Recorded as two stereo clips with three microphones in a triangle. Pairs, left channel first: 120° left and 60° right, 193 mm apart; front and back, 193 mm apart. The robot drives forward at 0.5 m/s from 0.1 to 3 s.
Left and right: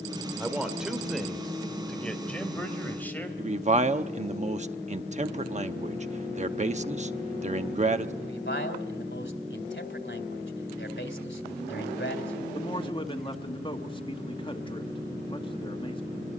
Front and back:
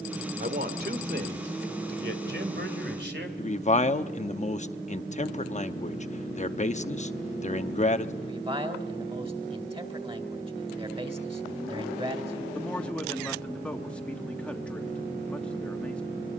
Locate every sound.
0.4 s a man speaking: 145° right, 1.6 m; by 3.3 s 160° right, 2.5 m
3.4 s a man speaking: 30° right, 0.9 m
8.2 s a man speaking: 120° left, 2.5 m
12.5 s a man speaking: 80° left, 1.2 m